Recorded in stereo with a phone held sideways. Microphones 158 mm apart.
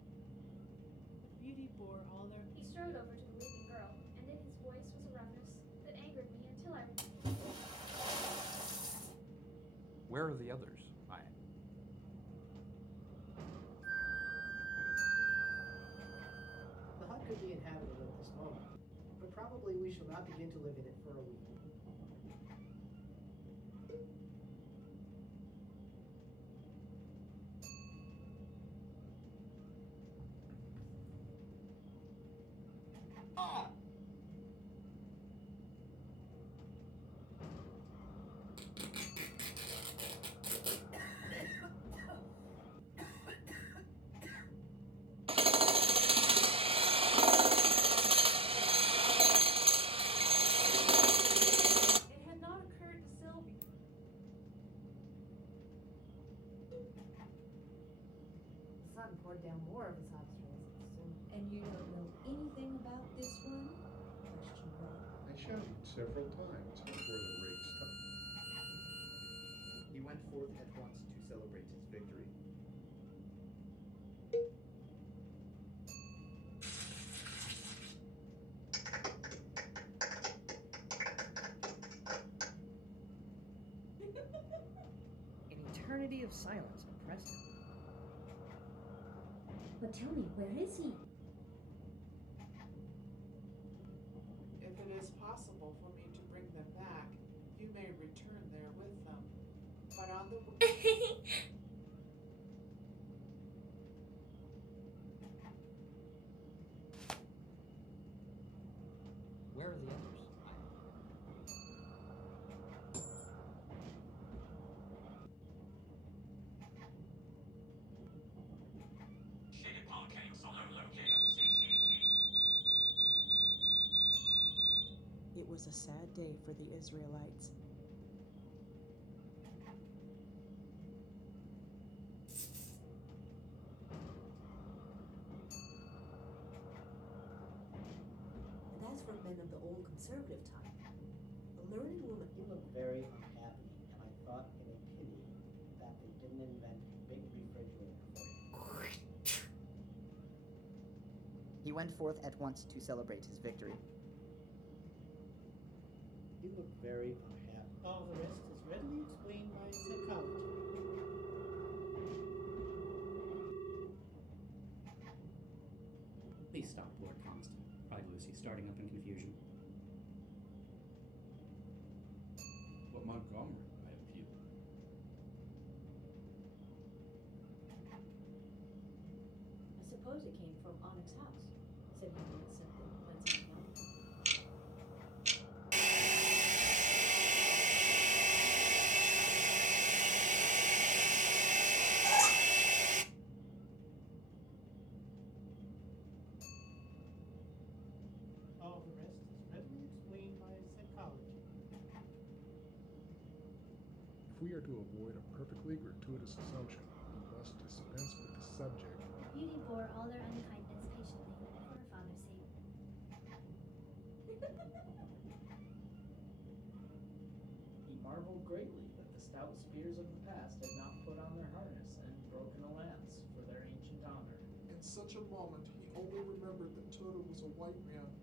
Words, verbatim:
The beauty bore all their... He strode over to the weeping girl, and in his voice was a roughness that angered me until I... Where are the others? I... The hut could be inhabited at this moment, but probably we shall not begin to live in it for a week. Ah! Poured down more of his hot streams soon. And you don't know anything about this one? Questioned Rob. I shouted several times before the raid stopped. He went forth at once to celebrate his victory. An eternity of silence oppressed him. But tell me, where is he? If it is possible for me to bring them back, you may return there with them. But on the... Where are the others? It was a sad day for the Israelites. And as for men of the old conservative type, a learned woman... You look very unhappy, and I thought in a pity that they didn't invent a big refrigerator for you. He went forth at once to celebrate his victory. You look very unhappy. All the rest is readily explained by psychology. Please stop, Lord Constant, cried Lucy, starting up in confusion. But Montgomery, I appealed. I suppose it came from Onyx House, said Henry simply, glancing down. If we are to avoid a perfectly gratuitous assumption, we must dispense with the subject. The beauty bore all their unkindness patiently, for her father's sake. He marveled greatly that the stout spears of the past had not put on their harness and broken a lance for their ancient honor. In such a moment, he only remembered that Toto was a white man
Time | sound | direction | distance
1.2 | a woman speaking | 45° left (ahead or behind) | 1.1 m
2.5 | a woman speaking | 15° right (ahead or behind) | 5 m
7.0 | a splash | 25° right (ahead or behind) | 6.5 m
10.1 | a man speaking | 15° right (ahead or behind) | 0.8 m
13.8 | a flute | 5° left (ahead or behind) | 4 m
17.0 | a man speaking | 5° right (ahead or behind) | 6 m
23.9 | a cowbell | 15° right (ahead or behind) | 5.5 m
30.2 | footsteps | 25° right (ahead or behind) | 3.5 m
33.4 | a shout | 10° left (ahead or behind) | 1.7 m
38.6 | tearing paper | 30° right (ahead or behind) | 2.5 m
40.9 | a cough | 10° right (ahead or behind) | 6 m
45.3 | hammering | 35° right (ahead or behind) | 0.6 m
52.1 | a woman speaking | 15° right (ahead or behind) | 6 m
53.6 | a ringtone | 30° left (ahead or behind) | 0.7 m
56.7 | a cowbell | 25° right (ahead or behind) | 6.5 m
58.8 | a woman speaking | 10° right (ahead or behind) | 5 m
61.3 | a woman speaking | 25° right (ahead or behind) | 5 m
65.2 | a man speaking | 85° right | 2 m
66.9 | a violin | 55° right (ahead or behind) | 3.5 m
69.9 | a man speaking | 5° left (ahead or behind) | 4 m
74.3 | a cowbell | 40° left (ahead or behind) | 0.7 m
76.6 | crumpling | 15° right (ahead or behind) | 6 m
78.7 | a clap | 25° right (ahead or behind) | 5.5 m
84.0 | a giggle | 40° right (ahead or behind) | 3.5 m
85.5 | a man speaking | 65° right (ahead or behind) | 0.9 m
89.8 | a woman speaking | 80° right | 1.1 m
94.6 | a woman speaking | 45° right (ahead or behind) | 3.5 m
100.6 | a giggle | 60° right (ahead or behind) | 1.0 m
106.9 | tearing paper | 5° left (ahead or behind) | 0.7 m
109.5 | a man speaking | 40° left (ahead or behind) | 0.9 m
112.9 | a dropped coin | 10° right (ahead or behind) | 3.5 m
119.5 | whispering | 25° right (ahead or behind) | 5.5 m
121.0 | a fire alarm | 30° right (ahead or behind) | 3.5 m
125.3 | a woman speaking | 25° left (ahead or behind) | 0.7 m
132.3 | a dropped coin | centre (ahead or behind) | 4.5 m
138.7 | a woman speaking | 20° right (ahead or behind) | 3.5 m
142.3 | a man speaking | 25° right (ahead or behind) | 5.5 m
148.5 | throat clearing | 5° left (ahead or behind) | 1.6 m
151.6 | a man speaking | 25° right (ahead or behind) | 0.6 m
156.4 | a man speaking | 60° right (ahead or behind) | 1.2 m
157.8 | a man speaking | 60° right (ahead or behind) | 2.5 m
159.8 | a ringtone | 25° right (ahead or behind) | 6 m
166.5 | a man speaking | 55° right (ahead or behind) | 1.4 m
172.9 | a man speaking | 60° right (ahead or behind) | 2.5 m
179.8 | a woman speaking | 25° right (ahead or behind) | 5 m
183.3 | ticking | 45° right (ahead or behind) | 1.0 m
185.7 | a hair dryer | 50° right (ahead or behind) | 0.6 m
192.0 | a squeak | 20° left (ahead or behind) | 1.5 m
198.6 | a man speaking | 5° right (ahead or behind) | 6 m
204.3 | a man speaking | 5° left (ahead or behind) | 0.6 m
209.2 | a woman speaking | 5° right (ahead or behind) | 5.5 m
214.3 | a giggle | 20° right (ahead or behind) | 4 m
217.9 | a man speaking | 35° right (ahead or behind) | 4.5 m
224.7 | a woman speaking | 25° right (ahead or behind) | 3.5 m